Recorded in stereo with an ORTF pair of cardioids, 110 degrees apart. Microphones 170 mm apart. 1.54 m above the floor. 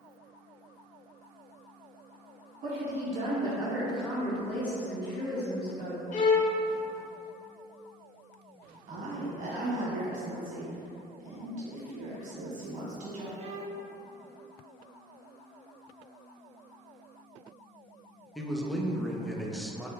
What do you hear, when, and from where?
2.6 s a woman speaking: 60° right, 1.7 m; by 6.0 s 70° left, 2 m
6.1 s a violin: 50° left, 0.7 m
8.9 s a woman speaking: 50° right, 1.4 m
13.4 s a violin: 35° right, 0.5 m
18.4 s a man speaking: straight ahead, 0.5 m